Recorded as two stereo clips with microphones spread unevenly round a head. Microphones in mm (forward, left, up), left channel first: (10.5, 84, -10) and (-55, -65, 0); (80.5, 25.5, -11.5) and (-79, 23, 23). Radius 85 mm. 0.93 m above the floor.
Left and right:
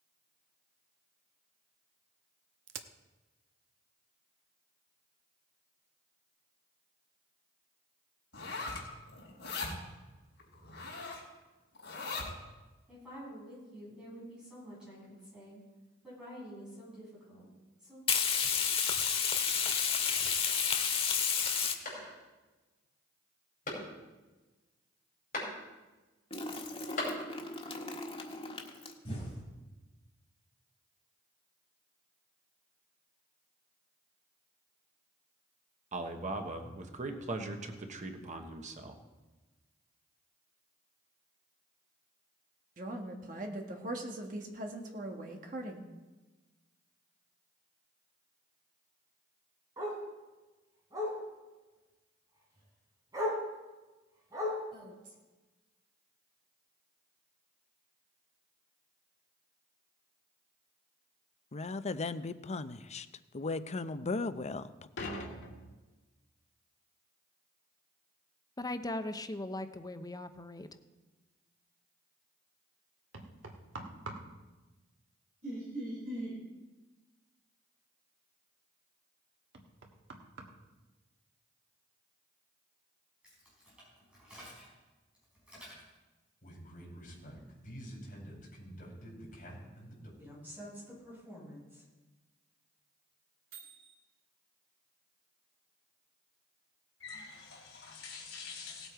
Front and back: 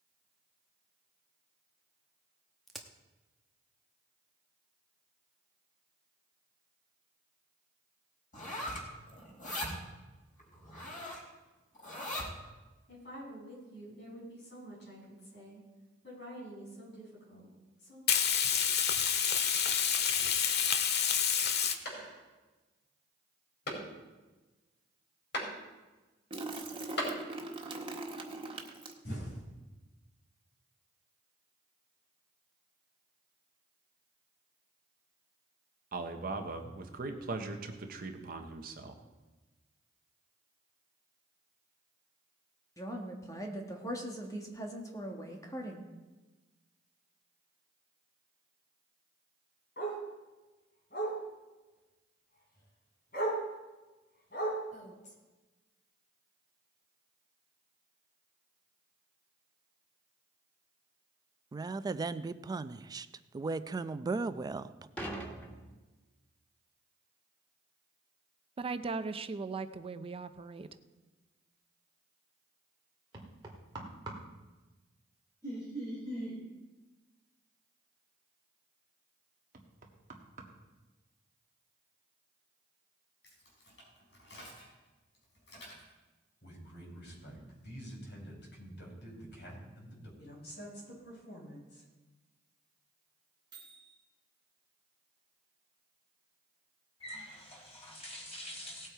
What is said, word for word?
If I were with you, there would be so much I could say, but writing is so difficult. So Ali Baba with great pleasure took the treat upon himself. John replied that the horses of these peasants were away carting. Oat. Rather than be punished the way Colonel Burwell. But I doubt if she will like the way we operate. With great respect, these attendants conducted the cat and the dog. It upsets the performance.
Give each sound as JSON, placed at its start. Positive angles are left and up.
{"t": 2.7, "sound": "a crack", "azimuth_deg": -90, "distance_m": 0.8}
{"t": 8.3, "sound": "a zipper", "azimuth_deg": 45, "distance_m": 4.0}
{"t": 12.9, "sound": "a woman speaking", "azimuth_deg": -30, "distance_m": 8.0}
{"t": 18.1, "sound": "frying", "azimuth_deg": 15, "distance_m": 0.8}
{"t": 21.9, "sound": "a clap", "azimuth_deg": 15, "distance_m": 5.0}
{"t": 26.3, "sound": "a splash", "azimuth_deg": 115, "distance_m": 1.5}
{"t": 29.1, "sound": "an explosion", "azimuth_deg": 5, "distance_m": 4.0}
{"t": 35.9, "sound": "a man speaking", "azimuth_deg": -145, "distance_m": 1.3}
{"t": 42.8, "sound": "a woman speaking", "azimuth_deg": -65, "distance_m": 1.6}
{"t": 49.8, "sound": "a dog barking", "azimuth_deg": -45, "distance_m": 3.5}
{"t": 54.7, "sound": "a woman speaking", "azimuth_deg": -50, "distance_m": 4.5}
{"t": 61.5, "sound": "a woman speaking", "azimuth_deg": 110, "distance_m": 0.5}
{"t": 65.0, "sound": "dishes clattering", "azimuth_deg": 80, "distance_m": 1.8}
{"t": 68.6, "sound": "a woman speaking", "azimuth_deg": 125, "distance_m": 0.7}
{"t": 73.1, "sound": "knocking", "azimuth_deg": -110, "distance_m": 1.9}
{"t": 75.4, "sound": "laughter", "azimuth_deg": -70, "distance_m": 4.5}
{"t": 79.5, "sound": "knocking", "azimuth_deg": -130, "distance_m": 1.7}
{"t": 83.2, "sound": "keys jangling", "azimuth_deg": -30, "distance_m": 4.5}
{"t": 86.4, "sound": "a man speaking", "azimuth_deg": 20, "distance_m": 5.0}
{"t": 90.2, "sound": "a woman speaking", "azimuth_deg": -35, "distance_m": 7.0}
{"t": 93.5, "sound": "a microwave", "azimuth_deg": -110, "distance_m": 3.0}
{"t": 97.0, "sound": "a running tap", "azimuth_deg": 55, "distance_m": 3.5}